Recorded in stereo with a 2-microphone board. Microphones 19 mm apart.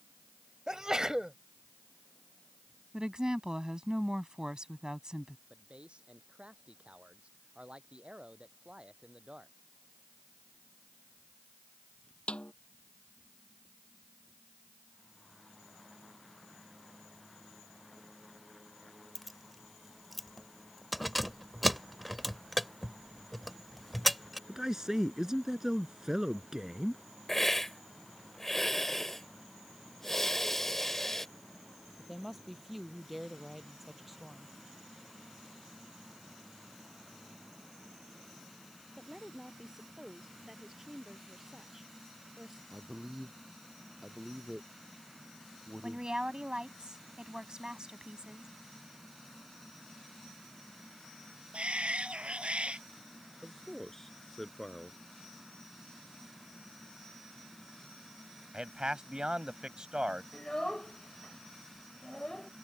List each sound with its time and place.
0.7 s a sneeze: 35° right (ahead or behind)
2.9 s a woman speaking: 45° right (ahead or behind)
5.5 s a man speaking: 70° right (ahead or behind)
12.3 s a snare drum: 85° left
19.1 s keys jangling: 5° left (ahead or behind)
24.5 s a man speaking: 30° right (ahead or behind)
27.3 s a hiss: 20° left (ahead or behind)
32.0 s a woman speaking: centre (ahead or behind)
39.0 s a woman speaking: 15° right (ahead or behind)
42.7 s a man speaking: 10° right (ahead or behind)
45.8 s a woman speaking: 45° right (ahead or behind)
51.5 s a shout: 80° right
53.4 s a man speaking: 10° left (ahead or behind)
58.5 s a man speaking: 45° right (ahead or behind)
60.3 s a child speaking: 30° left (ahead or behind)